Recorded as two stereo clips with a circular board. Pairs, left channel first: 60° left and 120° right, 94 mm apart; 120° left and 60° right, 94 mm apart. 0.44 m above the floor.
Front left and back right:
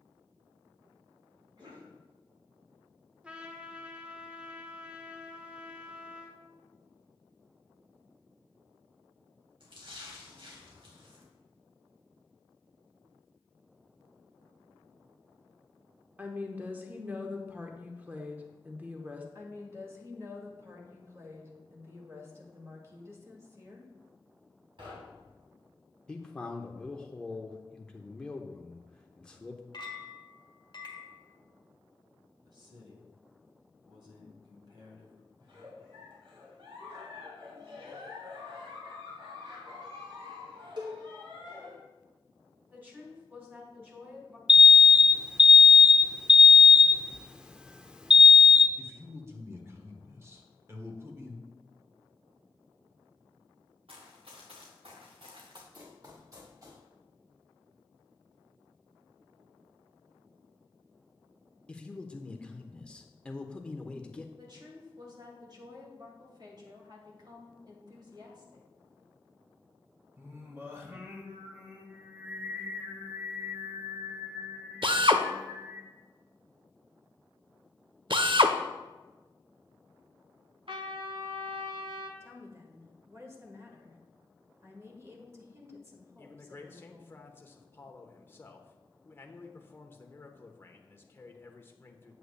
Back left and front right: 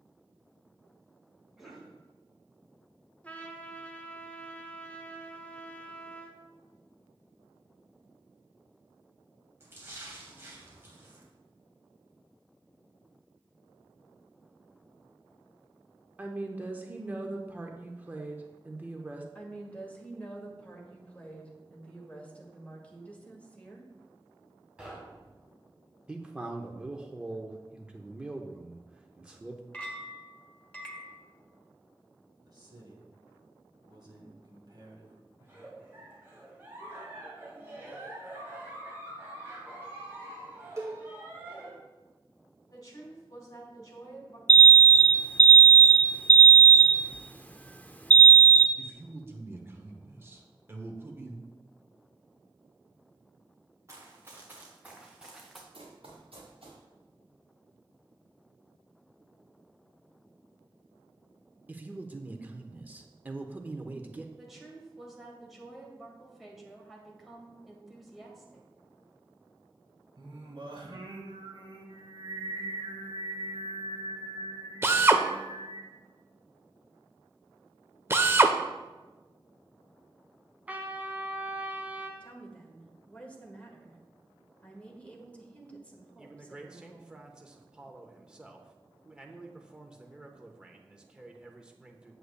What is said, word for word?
I mean, does he know the part you played in the arrest? I mean, does he know the part you played in the arrest of the Marquis de Saint-Cyr? Pete found a little hole into the mailroom and slipped. The city was in comparative. The truth was that the joy of Mar- If you will do me a kindness and will put me in. If you will do me a kindness and will put me in a way to get. The truth was that the joy of Barkilphedro had become enthusiastic. The matter? I may be able to hint at some hopes. Even the great Saint Francis of Paulo himself, who annually performs the miracle of rain and is carried every spring through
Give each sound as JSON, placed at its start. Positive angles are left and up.
{"t": 1.6, "sound": "a cough", "azimuth_deg": -145, "distance_m": 4.0}
{"t": 3.2, "sound": "a trumpet", "azimuth_deg": 175, "distance_m": 0.9}
{"t": 9.6, "sound": "a splash", "azimuth_deg": -120, "distance_m": 2.5}
{"t": 16.2, "sound": "a woman speaking", "azimuth_deg": -90, "distance_m": 0.9}
{"t": 19.4, "sound": "a woman speaking", "azimuth_deg": -170, "distance_m": 2.0}
{"t": 24.8, "sound": "knocking", "azimuth_deg": -140, "distance_m": 2.5}
{"t": 26.1, "sound": "a man speaking", "azimuth_deg": 0, "distance_m": 0.7}
{"t": 29.7, "sound": "a clink", "azimuth_deg": 45, "distance_m": 1.2}
{"t": 32.4, "sound": "a man speaking", "azimuth_deg": -95, "distance_m": 2.5}
{"t": 35.4, "sound": "a giggle", "azimuth_deg": -120, "distance_m": 2.5}
{"t": 40.8, "sound": "a cowbell", "azimuth_deg": -110, "distance_m": 2.0}
{"t": 42.7, "sound": "a woman speaking", "azimuth_deg": 170, "distance_m": 2.5}
{"t": 44.5, "sound": "an alarm", "azimuth_deg": 170, "distance_m": 0.5}
{"t": 48.8, "sound": "a man speaking", "azimuth_deg": -95, "distance_m": 1.3}
{"t": 53.9, "sound": "running footsteps", "azimuth_deg": -115, "distance_m": 2.5}
{"t": 55.7, "sound": "running footsteps", "azimuth_deg": -70, "distance_m": 2.5}
{"t": 61.7, "sound": "a man speaking", "azimuth_deg": -5, "distance_m": 0.8}
{"t": 64.4, "sound": "a woman speaking", "azimuth_deg": -150, "distance_m": 2.5}
{"t": 70.2, "sound": "singing", "azimuth_deg": -60, "distance_m": 1.6}
{"t": 74.8, "sound": "a drill", "azimuth_deg": -120, "distance_m": 0.6}
{"t": 80.7, "sound": "a trumpet", "azimuth_deg": -135, "distance_m": 1.3}
{"t": 82.2, "sound": "a woman speaking", "azimuth_deg": -170, "distance_m": 1.7}
{"t": 86.2, "sound": "a man speaking", "azimuth_deg": 15, "distance_m": 0.8}